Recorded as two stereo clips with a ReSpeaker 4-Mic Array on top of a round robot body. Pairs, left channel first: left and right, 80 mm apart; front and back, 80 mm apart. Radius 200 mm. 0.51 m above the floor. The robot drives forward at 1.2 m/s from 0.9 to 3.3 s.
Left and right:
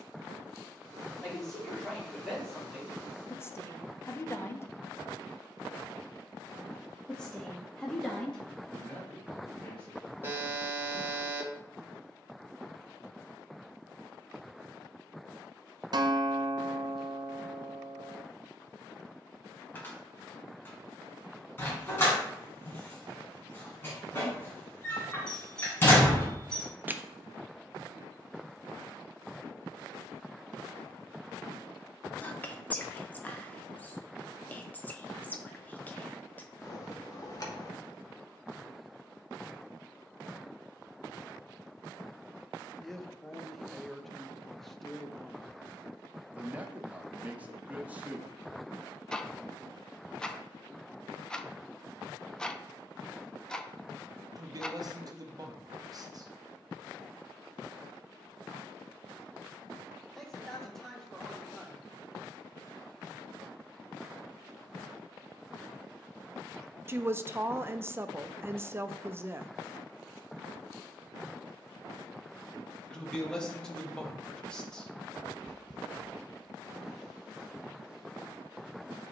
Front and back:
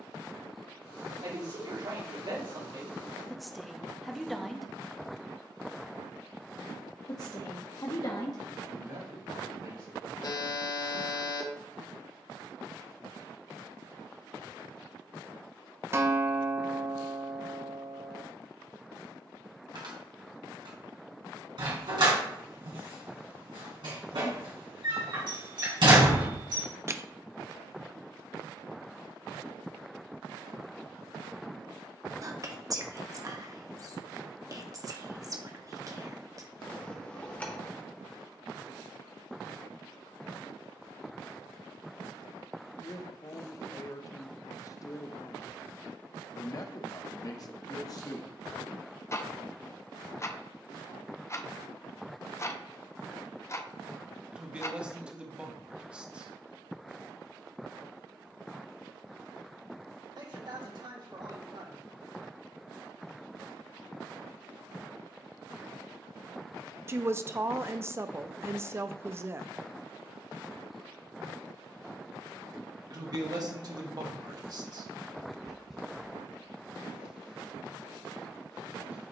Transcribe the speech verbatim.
I can see you're trying to invent something. Let's stay. Have you dined? Let's stay. Have you dined? Listen to the bump first. Thanks a thousand times for all you've done. She was tall and supple and self-possessed. It will be a lesson to the bump first.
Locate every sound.
1.2 s a man speaking: 175° left, 3.5 m
3.3 s a woman speaking: 90° left, 1.1 m
7.1 s a woman speaking: 15° left, 1.4 m
8.7 s a man speaking: 165° left, 4 m
10.2 s a buzzer: 25° right, 1.4 m
15.9 s a guitar: 120° right, 0.7 m
19.8 s a cupboard door: 155° left, 1.9 m
21.6 s a dog barking: 155° left, 2.5 m
25.3 s a doorbell: 170° left, 3 m
26.9 s crushing: 145° right, 0.7 m
32.2 s whispering: 155° left, 1.6 m
36.6 s a bell: 70° left, 1.7 m
42.8 s a man speaking: 5° left, 0.9 m
46.4 s a man speaking: 20° right, 1.2 m
49.1 s ticking: 15° left, 0.9 m
54.3 s a man speaking: 105° right, 1.4 m
60.1 s a man speaking: 175° left, 2.5 m
66.9 s a woman speaking: 135° right, 0.7 m
72.9 s a man speaking: 170° left, 2 m
75.3 s footsteps: 40° left, 0.6 m; by 79.0 s 165° right, 2.5 m